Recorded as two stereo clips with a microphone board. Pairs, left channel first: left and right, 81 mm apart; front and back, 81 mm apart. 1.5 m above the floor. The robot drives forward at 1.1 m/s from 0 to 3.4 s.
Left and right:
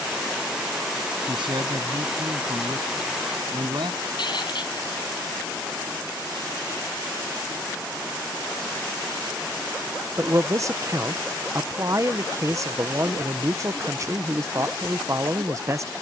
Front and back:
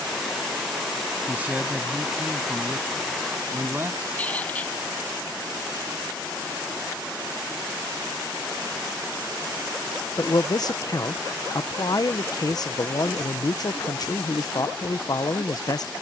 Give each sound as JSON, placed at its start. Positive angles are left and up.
{"t": 1.3, "sound": "a man speaking", "azimuth_deg": -110}
{"t": 4.2, "sound": "a squeak", "azimuth_deg": 70}
{"t": 10.2, "sound": "a man speaking", "azimuth_deg": -40}